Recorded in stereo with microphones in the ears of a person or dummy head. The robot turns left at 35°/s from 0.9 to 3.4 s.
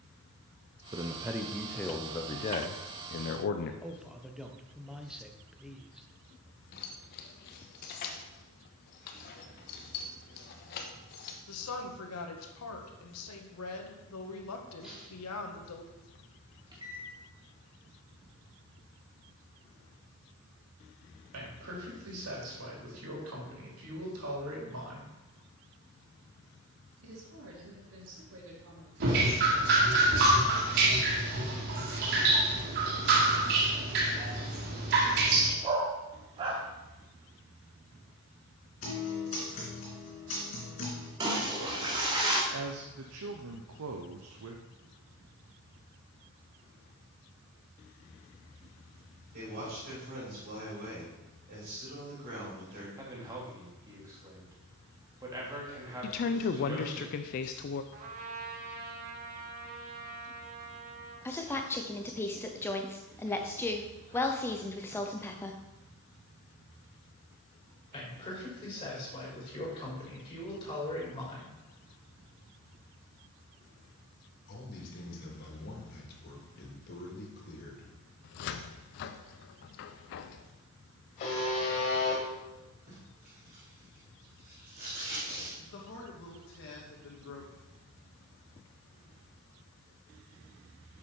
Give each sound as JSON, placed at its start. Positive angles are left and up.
{"t": 0.9, "sound": "a man speaking", "azimuth_deg": -155, "distance_m": 0.7}
{"t": 3.8, "sound": "a man speaking", "side_deg": -5, "distance_m": 1.3}
{"t": 6.7, "sound": "keys jangling", "side_deg": 50, "distance_m": 1.2}
{"t": 11.5, "sound": "a woman speaking", "side_deg": 85, "distance_m": 1.8}
{"t": 14.8, "sound": "a snare drum", "side_deg": 0, "distance_m": 5.0}
{"t": 16.7, "sound": "a microwave", "side_deg": -20, "distance_m": 2.5}
{"t": 21.3, "sound": "a man speaking", "side_deg": -80, "distance_m": 4.0}
{"t": 27.0, "sound": "a woman speaking", "side_deg": -75, "distance_m": 3.5}
{"t": 29.0, "sound": "dripping", "side_deg": -55, "distance_m": 1.8}
{"t": 35.6, "sound": "a dog barking", "side_deg": -25, "distance_m": 1.4}
{"t": 38.8, "sound": "a guitar", "side_deg": 35, "distance_m": 3.0}
{"t": 41.2, "sound": "a toilet flushing", "side_deg": -20, "distance_m": 1.6}
{"t": 42.5, "sound": "a man speaking", "side_deg": -75, "distance_m": 0.9}
{"t": 49.3, "sound": "a man speaking", "side_deg": -45, "distance_m": 5.5}
{"t": 53.0, "sound": "a man speaking", "side_deg": -20, "distance_m": 3.0}
{"t": 56.0, "sound": "a woman speaking", "side_deg": 40, "distance_m": 0.5}
{"t": 57.9, "sound": "a trumpet", "side_deg": -45, "distance_m": 2.0}
{"t": 61.2, "sound": "a woman speaking", "side_deg": 10, "distance_m": 0.8}
{"t": 67.9, "sound": "a man speaking", "side_deg": 25, "distance_m": 5.5}
{"t": 74.5, "sound": "a man speaking", "side_deg": 50, "distance_m": 3.5}
{"t": 78.2, "sound": "a cupboard door", "side_deg": 50, "distance_m": 0.6}
{"t": 81.2, "sound": "a buzzer", "side_deg": 30, "distance_m": 1.8}
{"t": 82.9, "sound": "tape being pulled", "side_deg": -45, "distance_m": 4.5}
{"t": 85.6, "sound": "a man speaking", "side_deg": 65, "distance_m": 1.9}